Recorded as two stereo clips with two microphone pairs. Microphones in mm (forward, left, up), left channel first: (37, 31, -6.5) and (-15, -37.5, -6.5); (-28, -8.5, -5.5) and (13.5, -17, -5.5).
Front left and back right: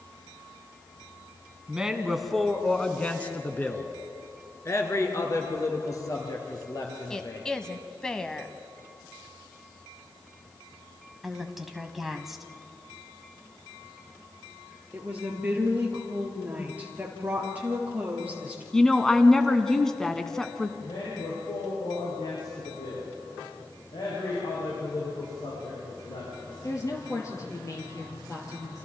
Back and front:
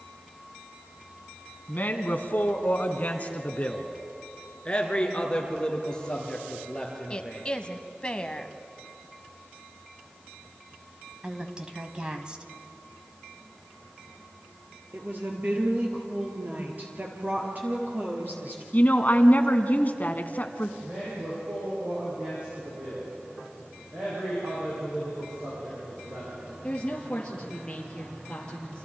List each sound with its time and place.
1.7 s a man speaking: 160° left, 1.9 m; by 7.5 s 95° left, 5 m
7.1 s a woman speaking: 130° left, 1.2 m
11.2 s a woman speaking: 40° right, 1.7 m
14.9 s a woman speaking: 55° right, 5 m
18.7 s a woman speaking: 135° left, 1.5 m
20.8 s a man speaking: 45° left, 9 m
26.6 s a woman speaking: 100° left, 3.5 m